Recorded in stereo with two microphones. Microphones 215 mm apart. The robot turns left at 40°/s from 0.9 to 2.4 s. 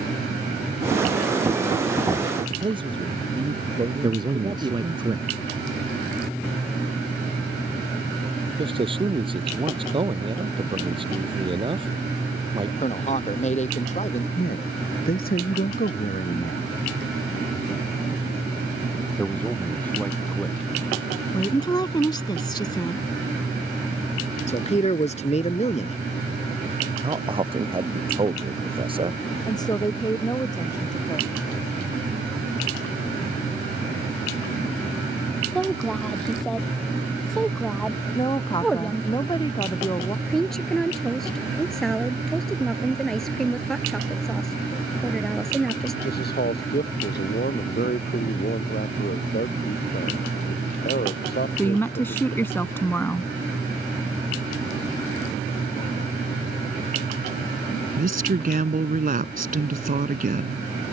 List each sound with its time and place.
2.5 s a man speaking: 20° right (ahead or behind)
4.0 s a man speaking: 20° right (ahead or behind)
8.6 s a man speaking: 25° right (ahead or behind)
12.8 s a man speaking: 35° left (ahead or behind)
14.4 s a man speaking: 45° left (ahead or behind)
19.2 s a man speaking: 10° left (ahead or behind)
21.3 s a woman speaking: 20° left (ahead or behind)
24.5 s a man speaking: 30° left (ahead or behind)
27.0 s a man speaking: 25° right (ahead or behind)
29.5 s a woman speaking: 20° left (ahead or behind)
35.5 s a woman speaking: centre (ahead or behind)
38.1 s a woman speaking: 20° left (ahead or behind)
40.3 s a woman speaking: centre (ahead or behind)
46.0 s a man speaking: 50° left (ahead or behind)
51.6 s a woman speaking: 10° left (ahead or behind)
58.0 s a woman speaking: 40° right (ahead or behind)